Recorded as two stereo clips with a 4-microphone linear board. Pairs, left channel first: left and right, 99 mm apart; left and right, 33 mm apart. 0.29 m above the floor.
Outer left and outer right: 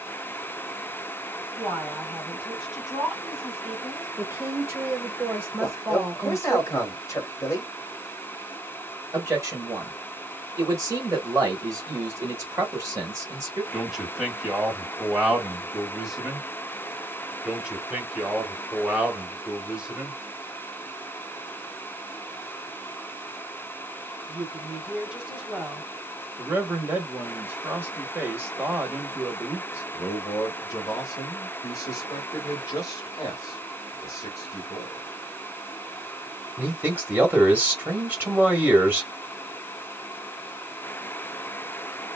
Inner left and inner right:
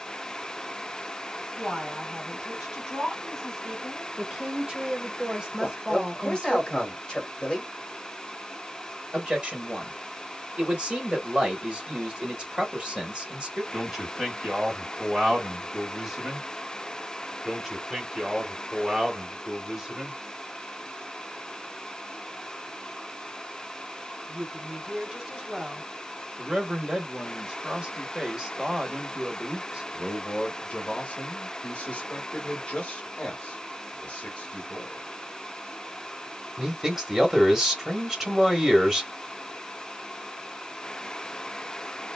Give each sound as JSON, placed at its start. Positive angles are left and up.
{"t": 1.6, "sound": "a woman speaking", "side_deg": -5, "distance_m": 1.8}
{"t": 4.2, "sound": "a woman speaking", "side_deg": -25, "distance_m": 1.0}
{"t": 5.6, "sound": "a man speaking", "side_deg": 30, "distance_m": 1.3}
{"t": 9.1, "sound": "a man speaking", "side_deg": -30, "distance_m": 1.0}
{"t": 13.7, "sound": "a man speaking", "side_deg": -5, "distance_m": 1.2}
{"t": 17.4, "sound": "a man speaking", "side_deg": -10, "distance_m": 0.9}
{"t": 24.3, "sound": "a woman speaking", "side_deg": -10, "distance_m": 1.7}
{"t": 26.4, "sound": "a man speaking", "side_deg": -20, "distance_m": 1.0}
{"t": 29.9, "sound": "a man speaking", "side_deg": 30, "distance_m": 1.0}
{"t": 36.6, "sound": "a man speaking", "side_deg": -20, "distance_m": 1.1}